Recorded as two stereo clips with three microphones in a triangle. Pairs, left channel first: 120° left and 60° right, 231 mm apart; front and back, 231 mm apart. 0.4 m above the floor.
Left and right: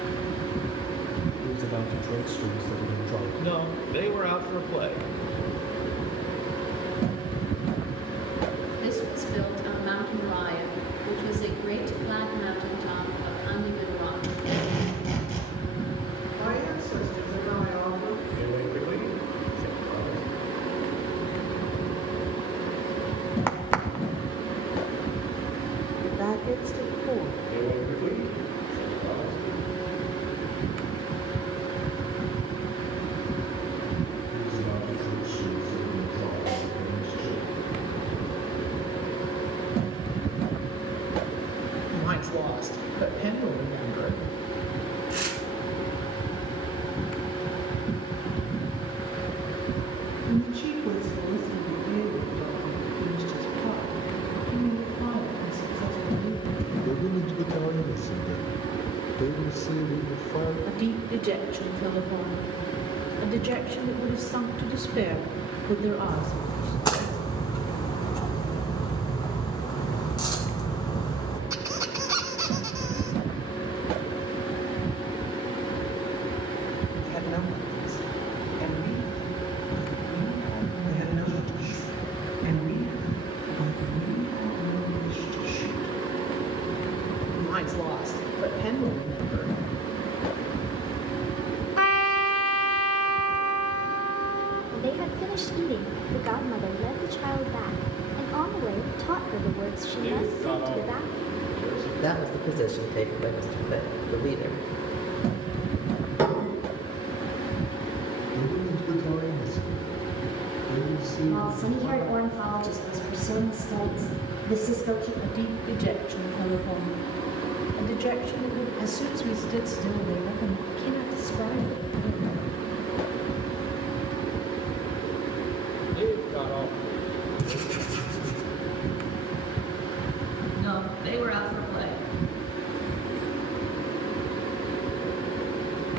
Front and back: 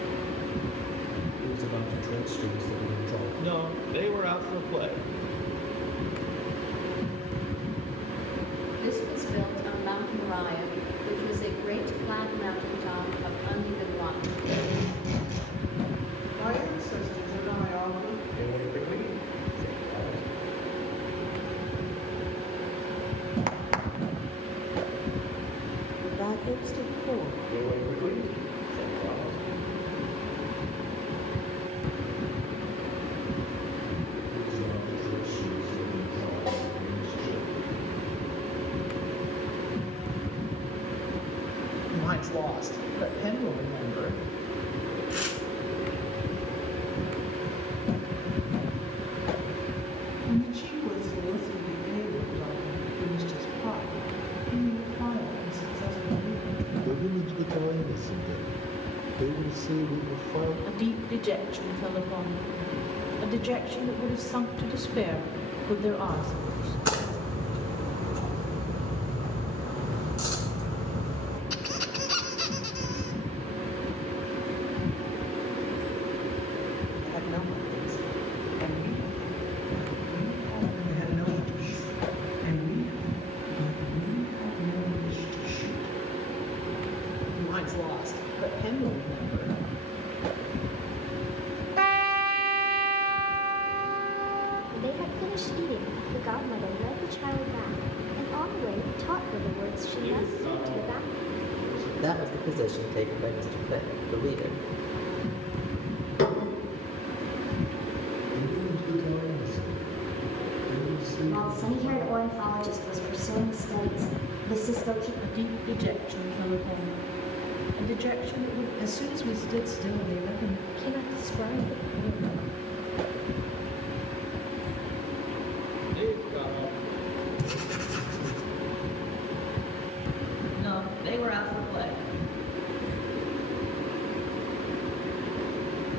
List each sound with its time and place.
1.4 s a man speaking: 5° right, 1.1 m
3.4 s a man speaking: 145° left, 0.9 m
8.8 s a woman speaking: 80° right, 2.5 m
14.2 s tape being pulled: 175° right, 4 m
16.4 s a woman speaking: 45° right, 4 m
18.2 s a man speaking: 45° right, 4 m
23.5 s a crack: 165° right, 0.8 m
26.0 s a woman speaking: 5° left, 0.8 m
27.4 s a man speaking: 115° right, 6.5 m
34.3 s a man speaking: 110° right, 6 m
36.5 s a snare drum: 110° right, 6.5 m
41.9 s a woman speaking: 75° right, 1.6 m
45.1 s tearing paper: 15° right, 1.2 m
50.3 s a woman speaking: 90° right, 3.5 m
56.9 s a man speaking: 155° left, 0.9 m
60.6 s a woman speaking: 90° right, 1.6 m
66.1 s a splash: 165° right, 1.8 m
71.5 s a squeak: 15° left, 0.7 m
77.0 s a woman speaking: 60° left, 2 m
80.9 s a woman speaking: 30° right, 3 m
87.4 s a woman speaking: 35° left, 0.9 m
91.8 s a trumpet: 130° left, 0.8 m
94.7 s a woman speaking: 120° right, 0.9 m
100.0 s a man speaking: 155° right, 4.5 m
102.0 s a man speaking: 135° left, 1.0 m
106.2 s dishes clattering: 20° left, 1.2 m
108.3 s a man speaking: 165° right, 3 m
111.3 s a woman speaking: 90° right, 4.5 m
115.2 s a woman speaking: 165° left, 2 m
118.8 s a woman speaking: 30° left, 2.5 m
120.7 s a woman speaking: 65° left, 1.8 m
125.9 s a man speaking: 170° right, 1.6 m
127.4 s writing: 5° left, 1.8 m
130.6 s a man speaking: 65° right, 3.5 m